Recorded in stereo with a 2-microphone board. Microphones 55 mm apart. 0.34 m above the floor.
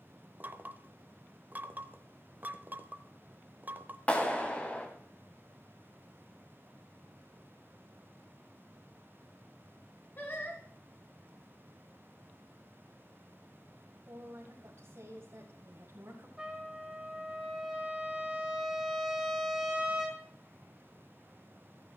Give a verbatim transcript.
All I've got to say is that we have to work on.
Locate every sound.
0.4 s knocking: 35° right (ahead or behind), 0.7 m
4.1 s a clap: 25° left (ahead or behind), 1.9 m
10.2 s singing: 40° left (ahead or behind), 2.5 m
14.1 s a woman speaking: 55° right (ahead or behind), 2.5 m
16.4 s a trumpet: 10° right (ahead or behind), 1.7 m